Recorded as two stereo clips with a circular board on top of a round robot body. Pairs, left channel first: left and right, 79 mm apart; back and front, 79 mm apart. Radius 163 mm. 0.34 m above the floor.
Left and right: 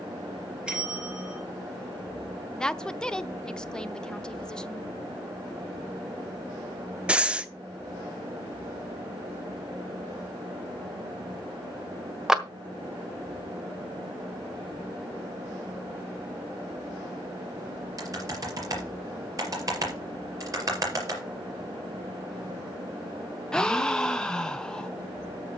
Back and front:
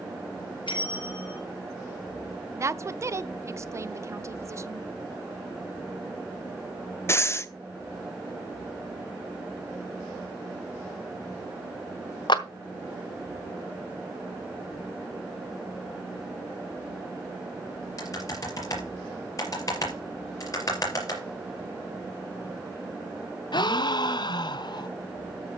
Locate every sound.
0.7 s a bell: 170° right, 2.5 m
2.6 s a woman speaking: 15° left, 1.0 m
7.1 s breathing: 155° right, 1.3 m
12.3 s a clap: 170° right, 1.6 m
18.0 s typing on a keyboard: 135° right, 4.5 m
23.5 s a gasp: 170° left, 1.4 m